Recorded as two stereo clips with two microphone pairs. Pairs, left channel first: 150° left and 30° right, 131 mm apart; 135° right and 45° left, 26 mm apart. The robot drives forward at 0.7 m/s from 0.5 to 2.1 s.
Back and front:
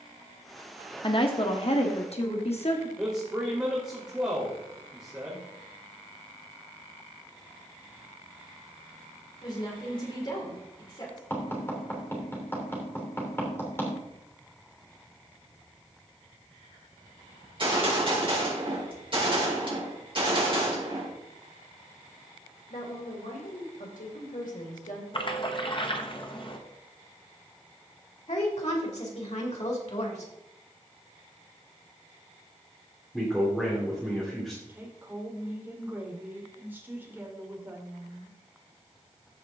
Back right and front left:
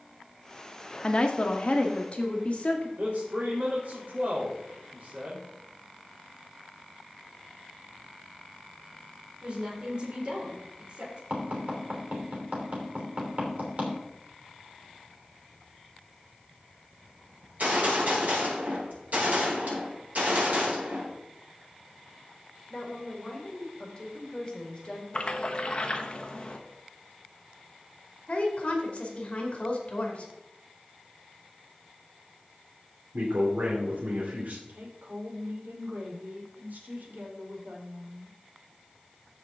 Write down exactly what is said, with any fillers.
A nice little headache or two would be so... It's three minutes of twelve, he said. There's nothing to be done, except... Now only one of different persons done... Hurried conferences behind closed doors. Miko ran with me a few... Take cold meat and gravy and stew together with onion.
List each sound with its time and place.
1.0 s a woman speaking: 175° right, 1.1 m
3.0 s a man speaking: 45° left, 3 m
9.4 s a woman speaking: 95° left, 2.5 m
11.3 s tapping: 75° left, 3 m
17.4 s a gunshot: 20° left, 4 m
22.7 s a woman speaking: 160° left, 2.5 m
25.1 s a splash: 175° right, 1.0 m
28.3 s a woman speaking: straight behind, 2.5 m
33.1 s a man speaking: 60° left, 2.5 m
34.7 s a woman speaking: 45° left, 2.5 m